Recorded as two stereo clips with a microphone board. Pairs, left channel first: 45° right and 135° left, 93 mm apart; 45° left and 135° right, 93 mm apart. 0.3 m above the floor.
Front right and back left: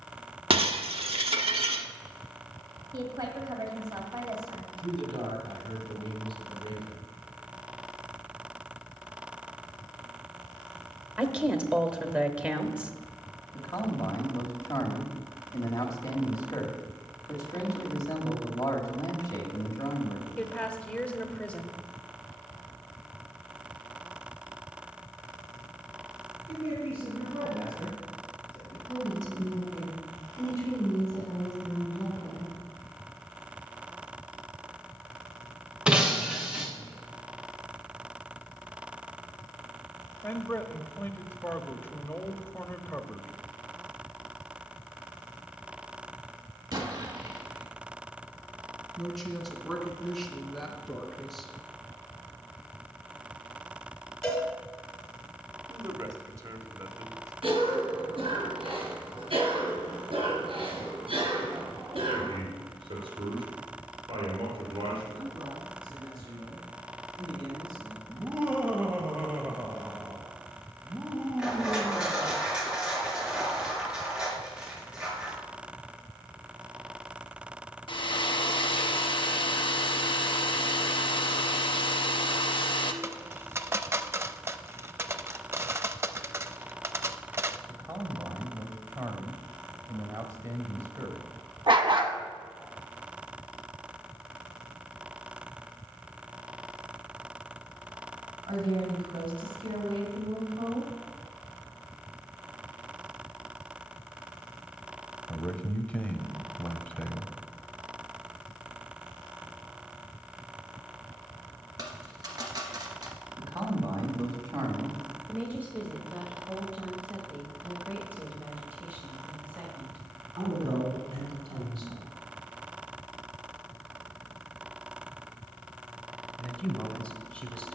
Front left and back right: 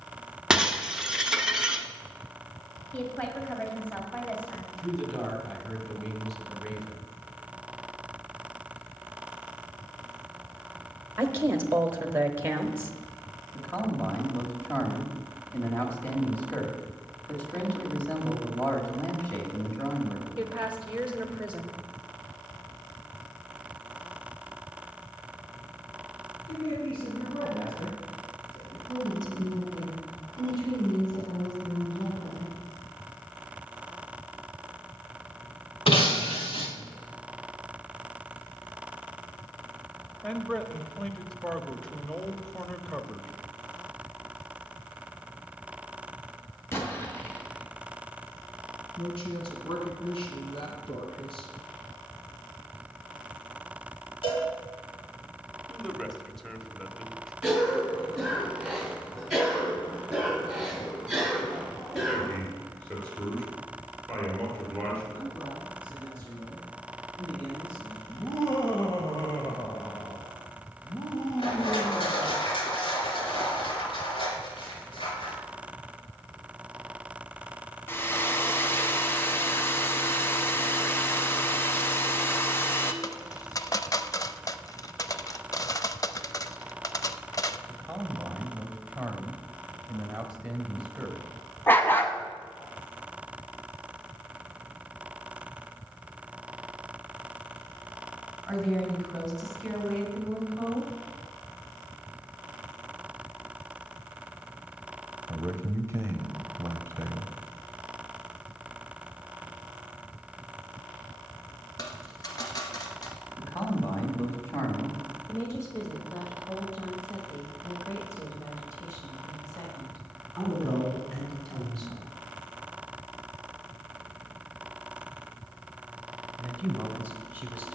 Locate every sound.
0.5 s breaking glass: 140° left, 1.0 m
2.9 s a woman speaking: 115° left, 1.8 m
4.8 s a man speaking: 140° left, 3 m
11.2 s a woman speaking: 160° right, 1.0 m
13.5 s a man speaking: 15° right, 2.0 m
20.4 s a woman speaking: 90° right, 1.1 m
26.5 s a man speaking: 80° left, 5 m
28.9 s a woman speaking: 20° left, 3 m
35.9 s breaking glass: 55° left, 3 m
40.2 s a man speaking: 30° right, 0.9 m
46.7 s an explosion: 105° left, 2 m
49.0 s a woman speaking: 45° left, 3.5 m
54.2 s a cowbell: 40° left, 4.5 m
55.7 s a man speaking: 130° left, 1.2 m
57.4 s a cough: 135° left, 5.5 m
62.1 s a man speaking: 120° left, 5.5 m
65.1 s a man speaking: 105° left, 3.5 m
68.1 s laughter: 70° left, 1.4 m
71.4 s crushing: 55° left, 5 m
77.9 s a hair dryer: 20° right, 0.9 m
83.0 s a dropped coin: 80° left, 0.6 m
87.7 s a man speaking: 150° left, 1.9 m
91.7 s a dog barking: 110° left, 1.1 m
98.5 s a woman speaking: 135° left, 3 m
105.3 s a man speaking: 110° right, 1.1 m
111.8 s a dropped coin: 90° left, 1.7 m
113.4 s a man speaking: 100° left, 2.5 m
115.3 s a woman speaking: 75° left, 1.8 m
120.3 s a man speaking: 125° left, 2.5 m
126.4 s a man speaking: 100° right, 1.5 m